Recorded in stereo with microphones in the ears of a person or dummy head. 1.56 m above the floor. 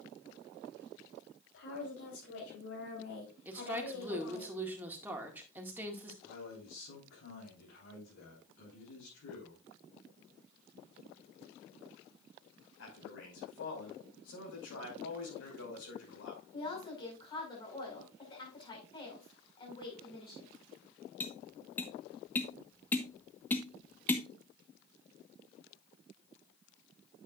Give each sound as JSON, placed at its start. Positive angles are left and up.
{"t": 1.5, "sound": "a woman speaking", "side_deg": 75, "distance_m": 3.5}
{"t": 3.5, "sound": "a woman speaking", "side_deg": -10, "distance_m": 1.9}
{"t": 6.2, "sound": "a man speaking", "side_deg": 85, "distance_m": 4.0}
{"t": 12.8, "sound": "a man speaking", "side_deg": 80, "distance_m": 5.5}
{"t": 16.5, "sound": "a woman speaking", "side_deg": 30, "distance_m": 5.0}
{"t": 21.2, "sound": "tapping", "side_deg": 10, "distance_m": 1.1}